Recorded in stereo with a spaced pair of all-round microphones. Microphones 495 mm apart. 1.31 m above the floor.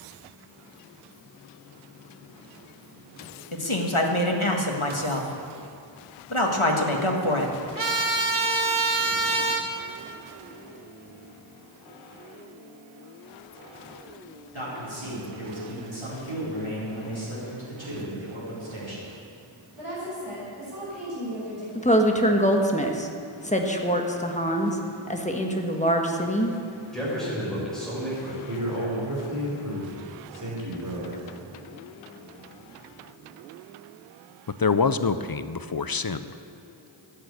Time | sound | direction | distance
3.5 | a man speaking | 75° left (ahead or behind) | 1.6 m
7.8 | a trumpet | 40° right (ahead or behind) | 1.3 m
14.5 | a man speaking | 65° right (ahead or behind) | 4.5 m
19.8 | a woman speaking | 75° right (ahead or behind) | 4.5 m
21.8 | a woman speaking | 15° left (ahead or behind) | 1.2 m
26.9 | a man speaking | centre (ahead or behind) | 6 m
28.4 | a man speaking | 40° right (ahead or behind) | 3.5 m
34.5 | a man speaking | 45° left (ahead or behind) | 0.5 m